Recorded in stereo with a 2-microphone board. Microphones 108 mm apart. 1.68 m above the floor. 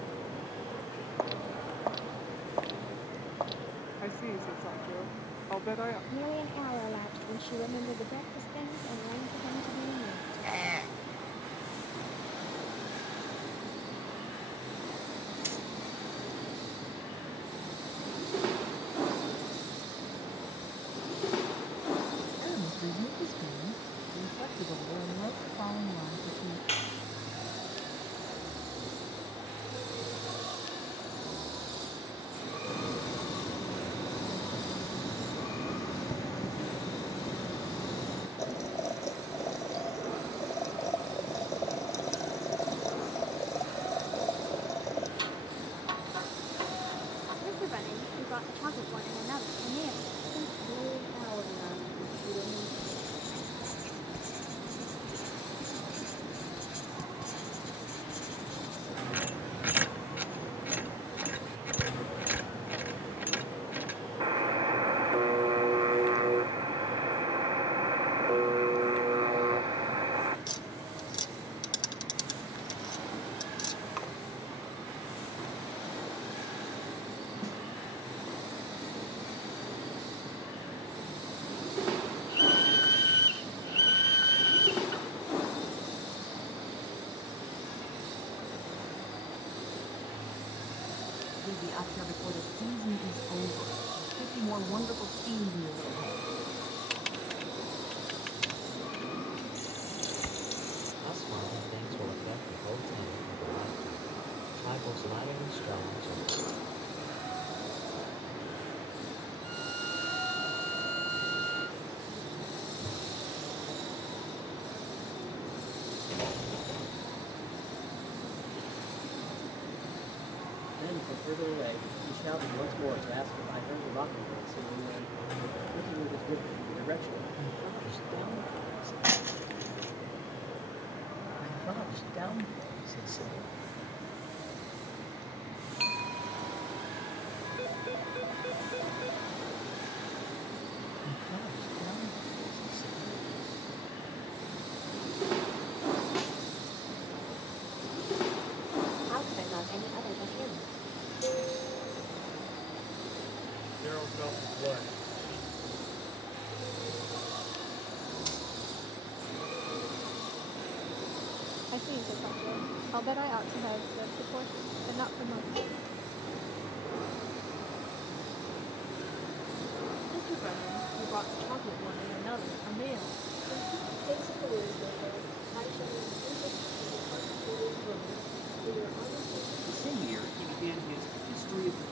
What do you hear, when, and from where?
1.2 s footsteps: 30° right (ahead or behind), 2 m; by 3.6 s 45° right (ahead or behind), 3.5 m
4.0 s a woman speaking: 20° left (ahead or behind), 0.7 m
6.1 s a woman speaking: 55° left (ahead or behind), 0.7 m
10.4 s a squeak: 10° right (ahead or behind), 0.7 m
15.4 s a dropped coin: 20° right (ahead or behind), 1.3 m
22.4 s a woman speaking: 40° left (ahead or behind), 1.3 m
26.7 s a clap: 75° left (ahead or behind), 1.7 m
32.7 s a hiss: 35° left (ahead or behind), 0.9 m
38.4 s boiling: 25° left (ahead or behind), 0.8 m
45.2 s scissors: 45° right (ahead or behind), 1.3 m
47.4 s a woman speaking: 15° right (ahead or behind), 0.6 m
50.6 s a woman speaking: 10° left (ahead or behind), 4.5 m
52.8 s writing: 10° right (ahead or behind), 3.5 m
59.1 s a squeak: 15° right (ahead or behind), 0.6 m
64.2 s a buzzer: 50° right (ahead or behind), 0.9 m
70.5 s tapping: 40° left (ahead or behind), 1.1 m
74.0 s a splash: centre (ahead or behind), 4.5 m
77.4 s a snare drum: 30° right (ahead or behind), 6 m
82.3 s a scream: 30° left (ahead or behind), 4 m
91.4 s a woman speaking: 10° left (ahead or behind), 2.5 m
96.9 s typing on a keyboard: 5° left (ahead or behind), 1.5 m
99.5 s a running tap: 70° left (ahead or behind), 2 m
101.0 s a man speaking: 60° right (ahead or behind), 5.5 m
106.3 s keys jangling: 50° right (ahead or behind), 1.3 m
109.4 s a violin: 20° left (ahead or behind), 3 m
112.8 s an explosion: 10° right (ahead or behind), 3 m
116.1 s an explosion: 20° left (ahead or behind), 7 m
120.8 s a man speaking: 35° right (ahead or behind), 3 m
127.4 s a man speaking: 65° right (ahead or behind), 4 m
129.0 s breaking glass: 20° right (ahead or behind), 0.8 m
131.4 s a man speaking: 10° left (ahead or behind), 9 m
135.8 s a bell: 75° right (ahead or behind), 1.3 m
137.4 s a phone ringing: 60° right (ahead or behind), 3 m
141.0 s a man speaking: 50° left (ahead or behind), 1.2 m
146.2 s a snare drum: centre (ahead or behind), 0.8 m
149.1 s a woman speaking: 10° left (ahead or behind), 6.5 m
151.2 s a chime: 85° left, 0.6 m
153.8 s a man speaking: 15° left (ahead or behind), 6.5 m
158.2 s a dropped coin: 45° left (ahead or behind), 3.5 m
161.7 s a woman speaking: 45° right (ahead or behind), 0.6 m
165.5 s a bell: 70° right (ahead or behind), 3 m
170.1 s a woman speaking: 15° left (ahead or behind), 3 m
173.9 s a woman speaking: 10° right (ahead or behind), 9.5 m
179.6 s a man speaking: 15° right (ahead or behind), 4.5 m